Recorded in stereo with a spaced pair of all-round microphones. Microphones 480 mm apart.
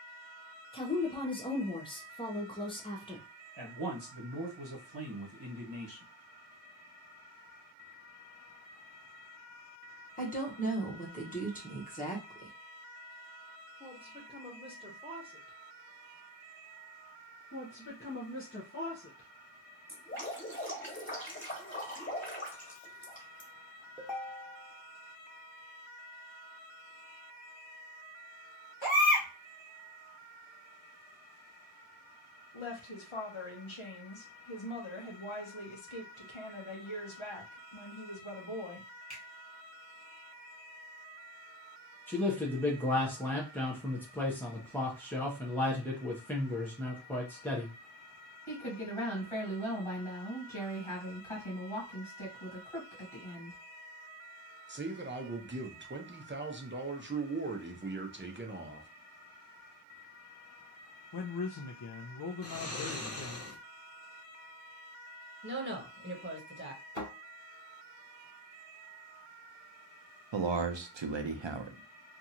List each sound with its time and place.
0.7 s a woman speaking: 10° left (ahead or behind), 0.6 m
3.6 s a man speaking: 60° right (ahead or behind), 1.2 m
10.2 s a woman speaking: 15° left (ahead or behind), 1.1 m
13.8 s a woman speaking: 10° right (ahead or behind), 1.0 m
17.5 s a woman speaking: 25° left (ahead or behind), 0.7 m
19.9 s dripping: 25° left (ahead or behind), 1.5 m
24.0 s a ringtone: 5° right (ahead or behind), 0.9 m
28.8 s a baby crying: 70° left (ahead or behind), 1.2 m
32.5 s a woman speaking: 75° left (ahead or behind), 0.9 m
39.1 s a finger snap: 35° left (ahead or behind), 1.5 m
42.1 s a man speaking: 5° left (ahead or behind), 0.6 m
48.5 s a woman speaking: 70° left (ahead or behind), 1.7 m
54.7 s a man speaking: 25° right (ahead or behind), 0.5 m
61.1 s a man speaking: 55° left (ahead or behind), 0.5 m
62.4 s snoring: 30° left (ahead or behind), 0.5 m
65.4 s a woman speaking: 25° right (ahead or behind), 0.9 m
67.0 s a thud: 30° left (ahead or behind), 1.7 m
70.3 s a man speaking: 65° right (ahead or behind), 0.6 m